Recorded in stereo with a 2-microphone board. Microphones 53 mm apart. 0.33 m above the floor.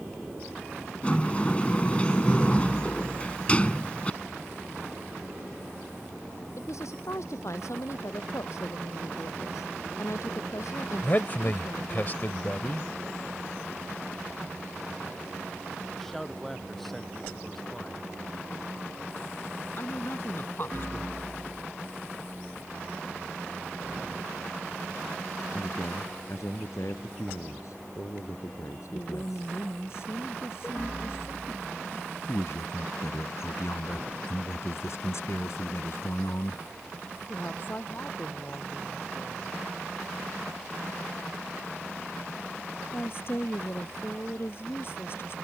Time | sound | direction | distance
1.0 | a sliding door | 25° left (ahead or behind) | ?
6.6 | a woman speaking | 70° left (ahead or behind) | ?
11.0 | a man speaking | 35° left (ahead or behind) | ?
15.9 | a man speaking | 5° left (ahead or behind) | ?
19.8 | a man speaking | 50° left (ahead or behind) | ?
25.5 | a man speaking | 75° left (ahead or behind) | ?
28.9 | a woman speaking | 55° left (ahead or behind) | ?
32.3 | a man speaking | 65° left (ahead or behind) | ?
37.3 | a woman speaking | 40° left (ahead or behind) | ?
42.9 | a woman speaking | 50° left (ahead or behind) | ?